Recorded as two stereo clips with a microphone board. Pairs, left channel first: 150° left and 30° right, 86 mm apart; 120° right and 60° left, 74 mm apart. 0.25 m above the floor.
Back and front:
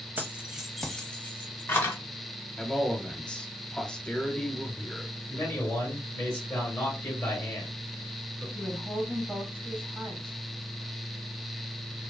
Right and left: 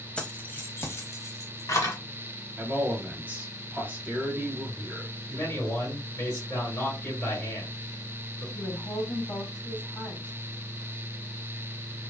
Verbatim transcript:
Of all events, posterity will hear it. Many a one mayst thou not give thy hand. But you would hold him both to his heart.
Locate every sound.
0.2 s keys jangling: 65° right, 0.7 m; by 2.0 s 155° right, 1.2 m
2.6 s a man speaking: 85° left, 1.0 m
5.3 s a man speaking: 165° right, 1.7 m
8.6 s a woman speaking: 80° right, 1.7 m